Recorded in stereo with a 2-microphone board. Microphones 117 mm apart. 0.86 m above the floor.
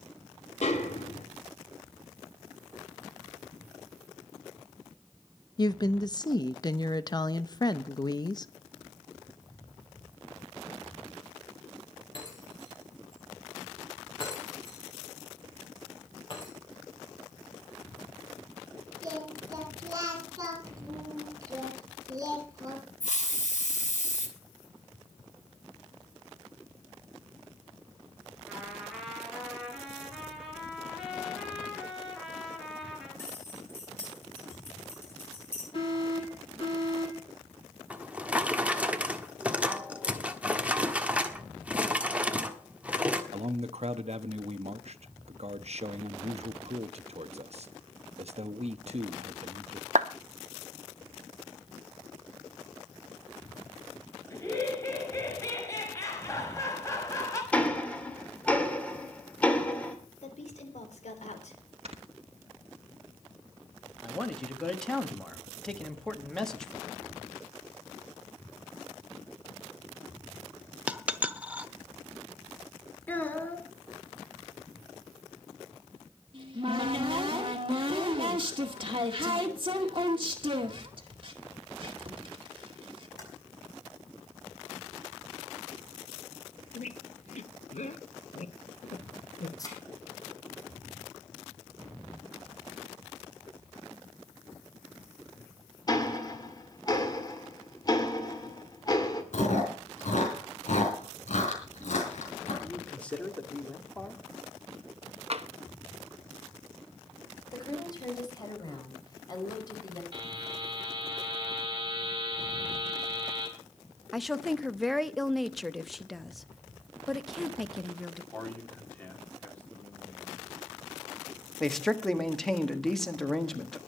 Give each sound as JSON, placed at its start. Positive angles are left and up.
{"t": 0.6, "sound": "a snare drum", "side_deg": 70, "distance_m": 3.0}
{"t": 5.6, "sound": "a woman speaking", "side_deg": 35, "distance_m": 0.7}
{"t": 12.2, "sound": "breaking glass", "side_deg": 40, "distance_m": 8.5}
{"t": 19.0, "sound": "singing", "side_deg": -25, "distance_m": 8.0}
{"t": 23.0, "sound": "a hiss", "side_deg": 85, "distance_m": 2.5}
{"t": 28.5, "sound": "a trumpet", "side_deg": -5, "distance_m": 7.0}
{"t": 33.2, "sound": "keys jangling", "side_deg": 20, "distance_m": 9.5}
{"t": 35.7, "sound": "an alarm", "side_deg": 45, "distance_m": 9.5}
{"t": 37.9, "sound": "a drawer", "side_deg": -10, "distance_m": 1.4}
{"t": 43.3, "sound": "a man speaking", "side_deg": -60, "distance_m": 0.9}
{"t": 50.0, "sound": "a clap", "side_deg": -80, "distance_m": 1.1}
{"t": 54.3, "sound": "laughter", "side_deg": 25, "distance_m": 5.0}
{"t": 57.5, "sound": "ticking", "side_deg": 10, "distance_m": 2.5}
{"t": 60.2, "sound": "a woman speaking", "side_deg": 70, "distance_m": 3.5}
{"t": 61.9, "sound": "snoring", "side_deg": -55, "distance_m": 1.6}
{"t": 64.0, "sound": "a man speaking", "side_deg": 5, "distance_m": 1.5}
{"t": 70.9, "sound": "a dropped coin", "side_deg": -10, "distance_m": 0.9}
{"t": 73.1, "sound": "a child speaking", "side_deg": 15, "distance_m": 2.5}
{"t": 76.3, "sound": "a cupboard door", "side_deg": -45, "distance_m": 2.0}
{"t": 83.2, "sound": "typing on a keyboard", "side_deg": 30, "distance_m": 6.0}
{"t": 86.7, "sound": "a squeak", "side_deg": 70, "distance_m": 1.0}
{"t": 89.6, "sound": "a thud", "side_deg": 30, "distance_m": 3.5}
{"t": 95.9, "sound": "ticking", "side_deg": 35, "distance_m": 1.9}
{"t": 99.3, "sound": "chewing", "side_deg": 75, "distance_m": 4.5}
{"t": 102.6, "sound": "a man speaking", "side_deg": 10, "distance_m": 2.0}
{"t": 105.3, "sound": "tapping", "side_deg": -55, "distance_m": 0.9}
{"t": 107.5, "sound": "a woman speaking", "side_deg": 35, "distance_m": 4.0}
{"t": 110.1, "sound": "a buzzer", "side_deg": -40, "distance_m": 4.0}
{"t": 114.1, "sound": "a woman speaking", "side_deg": 0, "distance_m": 0.7}
{"t": 118.3, "sound": "a man speaking", "side_deg": 15, "distance_m": 3.0}
{"t": 121.6, "sound": "a man speaking", "side_deg": 5, "distance_m": 1.5}